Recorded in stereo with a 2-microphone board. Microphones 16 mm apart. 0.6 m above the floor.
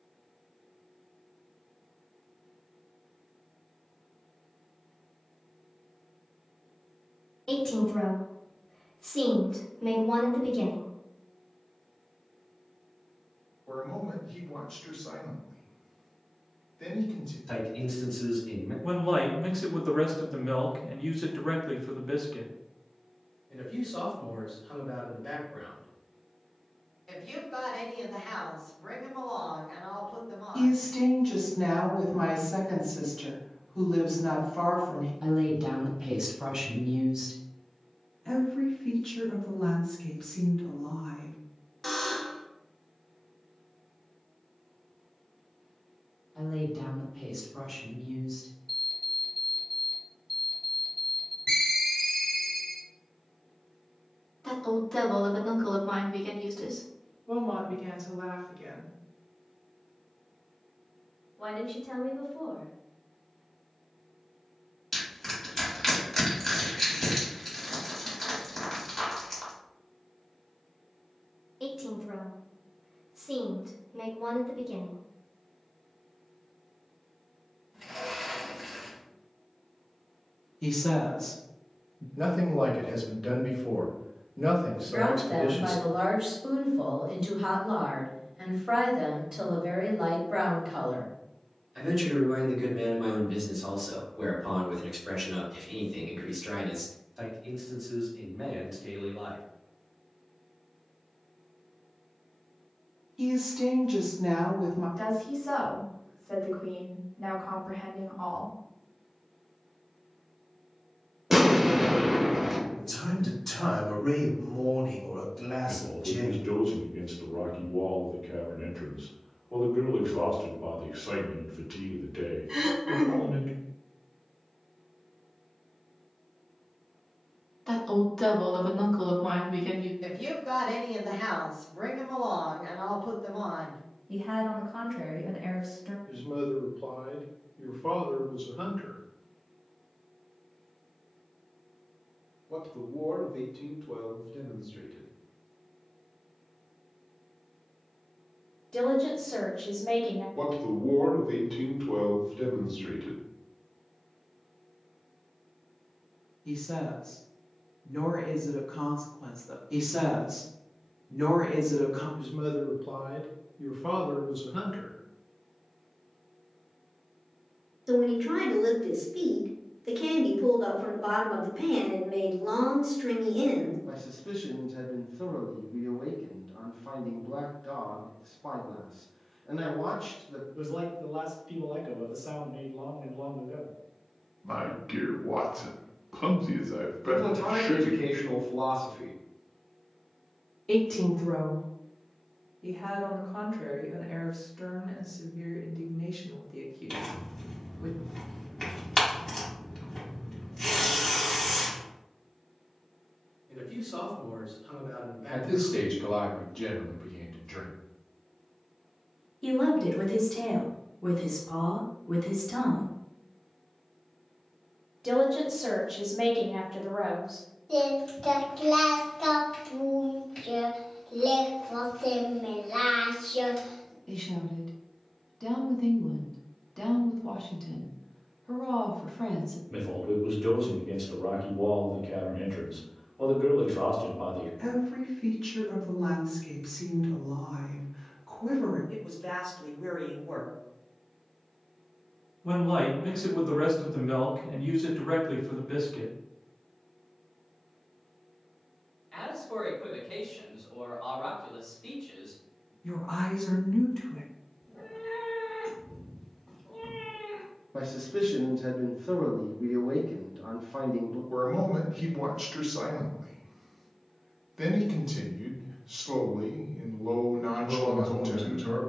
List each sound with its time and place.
7.5 s a woman speaking: 45° left (ahead or behind), 1.2 m
13.7 s a man speaking: 50° left (ahead or behind), 1.5 m
17.5 s a man speaking: 60° left (ahead or behind), 1.7 m
18.8 s a man speaking: 5° left (ahead or behind), 0.6 m
23.5 s a man speaking: 35° left (ahead or behind), 1.4 m
27.1 s a woman speaking: 25° left (ahead or behind), 1.3 m
30.5 s a woman speaking: 20° left (ahead or behind), 1.5 m
35.2 s a woman speaking: 50° right (ahead or behind), 0.9 m
38.2 s a woman speaking: 50° left (ahead or behind), 0.8 m
41.8 s a buzzer: 15° left (ahead or behind), 0.6 m
46.4 s a woman speaking: 5° left (ahead or behind), 1.2 m
48.7 s an alarm clock: 10° left (ahead or behind), 0.7 m
51.5 s a ringtone: 75° left (ahead or behind), 1.5 m
54.4 s a woman speaking: 40° left (ahead or behind), 0.9 m
57.3 s a woman speaking: 15° right (ahead or behind), 0.7 m
61.4 s a woman speaking: 55° left (ahead or behind), 1.5 m
64.9 s crushing: 20° left (ahead or behind), 1.1 m
71.6 s a woman speaking: 20° right (ahead or behind), 0.7 m
77.7 s a sliding door: 5° right (ahead or behind), 1.0 m
80.6 s a woman speaking: 30° left (ahead or behind), 0.7 m
82.2 s a man speaking: 10° right (ahead or behind), 0.8 m
84.9 s a woman speaking: 35° right (ahead or behind), 0.9 m
91.8 s a man speaking: 15° right (ahead or behind), 1.2 m
97.2 s a man speaking: centre (ahead or behind), 1.1 m
103.2 s a woman speaking: 35° right (ahead or behind), 0.8 m
105.0 s a woman speaking: 55° left (ahead or behind), 1.7 m
111.3 s an explosion: 25° right (ahead or behind), 0.6 m
112.7 s a man speaking: 15° left (ahead or behind), 1.5 m
115.7 s a man speaking: centre (ahead or behind), 1.0 m
122.5 s throat clearing: 35° right (ahead or behind), 0.7 m
127.7 s a woman speaking: 30° left (ahead or behind), 0.7 m
130.0 s a woman speaking: 10° left (ahead or behind), 1.3 m
134.1 s a woman speaking: 25° right (ahead or behind), 0.7 m
136.1 s a man speaking: 35° left (ahead or behind), 1.4 m
142.5 s a man speaking: 5° left (ahead or behind), 1.3 m
148.7 s a woman speaking: 40° left (ahead or behind), 1.0 m
150.3 s a man speaking: 10° right (ahead or behind), 1.1 m
156.4 s a woman speaking: 50° left (ahead or behind), 0.9 m
159.7 s a woman speaking: 35° right (ahead or behind), 0.9 m
162.2 s a man speaking: 5° right (ahead or behind), 0.6 m
167.9 s a woman speaking: 25° right (ahead or behind), 0.8 m
173.9 s a man speaking: 20° left (ahead or behind), 0.5 m
180.6 s a man speaking: 20° right (ahead or behind), 0.6 m
184.4 s a man speaking: 20° right (ahead or behind), 0.9 m
187.0 s a man speaking: 40° left (ahead or behind), 1.5 m
190.7 s a woman speaking: 40° left (ahead or behind), 1.4 m
192.6 s a woman speaking: centre (ahead or behind), 0.7 m
196.9 s tearing paper: 35° left (ahead or behind), 1.0 m
203.5 s a man speaking: 15° right (ahead or behind), 1.1 m
205.3 s a man speaking: 45° left (ahead or behind), 1.3 m
209.4 s a woman speaking: 35° left (ahead or behind), 1.0 m
215.0 s a woman speaking: 25° right (ahead or behind), 0.8 m
217.7 s singing: 45° left (ahead or behind), 1.5 m
224.1 s a woman speaking: 30° left (ahead or behind), 0.6 m
229.7 s a man speaking: 10° left (ahead or behind), 1.3 m
234.6 s a woman speaking: 25° left (ahead or behind), 1.1 m
238.9 s a man speaking: 60° left (ahead or behind), 1.3 m
242.4 s a man speaking: 55° left (ahead or behind), 1.9 m
249.1 s a man speaking: 45° left (ahead or behind), 1.1 m
252.8 s a woman speaking: 40° left (ahead or behind), 0.7 m
254.6 s a cat meowing: 80° left, 1.2 m
257.7 s a man speaking: 5° left (ahead or behind), 0.6 m
261.3 s a man speaking: 20° right (ahead or behind), 0.7 m
267.7 s a man speaking: 10° left (ahead or behind), 1.0 m